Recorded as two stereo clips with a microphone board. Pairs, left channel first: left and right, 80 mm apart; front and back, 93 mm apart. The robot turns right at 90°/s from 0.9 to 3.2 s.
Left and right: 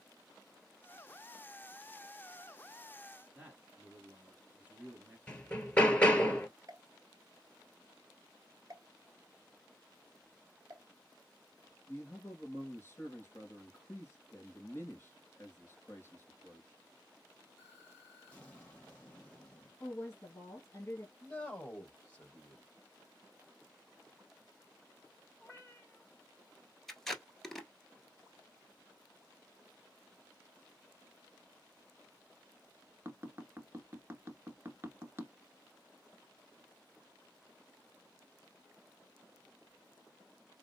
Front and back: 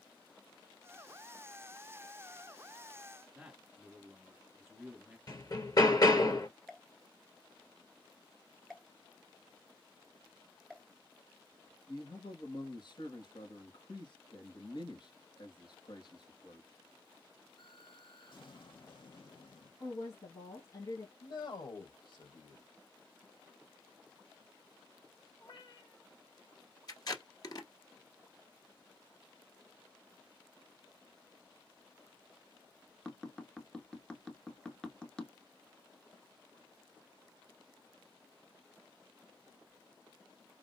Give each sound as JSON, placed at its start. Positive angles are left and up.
{"t": 3.4, "sound": "a man speaking", "azimuth_deg": -110, "distance_m": 1.7}
{"t": 5.3, "sound": "hammering", "azimuth_deg": 20, "distance_m": 1.8}
{"t": 6.7, "sound": "a pop", "azimuth_deg": -90, "distance_m": 1.1}
{"t": 11.9, "sound": "a man speaking", "azimuth_deg": 30, "distance_m": 3.5}
{"t": 17.6, "sound": "an explosion", "azimuth_deg": 15, "distance_m": 3.0}
{"t": 19.8, "sound": "a woman speaking", "azimuth_deg": 30, "distance_m": 2.5}
{"t": 21.2, "sound": "a man speaking", "azimuth_deg": 15, "distance_m": 3.0}
{"t": 25.4, "sound": "a cat meowing", "azimuth_deg": 30, "distance_m": 3.5}
{"t": 26.9, "sound": "tape being pulled", "azimuth_deg": 5, "distance_m": 1.3}
{"t": 33.0, "sound": "tapping", "azimuth_deg": -75, "distance_m": 0.9}